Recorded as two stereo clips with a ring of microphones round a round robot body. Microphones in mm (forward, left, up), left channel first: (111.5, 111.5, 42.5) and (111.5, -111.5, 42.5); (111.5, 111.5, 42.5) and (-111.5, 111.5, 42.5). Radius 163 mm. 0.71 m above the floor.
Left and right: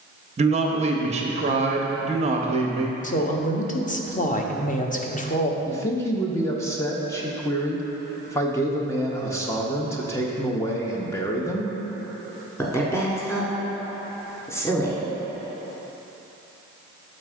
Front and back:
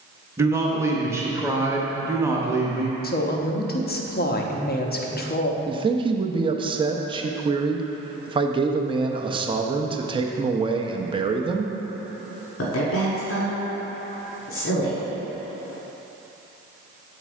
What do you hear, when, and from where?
0.4 s a man speaking: 110° right, 0.7 m
3.0 s a woman speaking: 40° left, 0.9 m
5.7 s a man speaking: 150° left, 0.6 m
12.6 s a woman speaking: 10° left, 1.6 m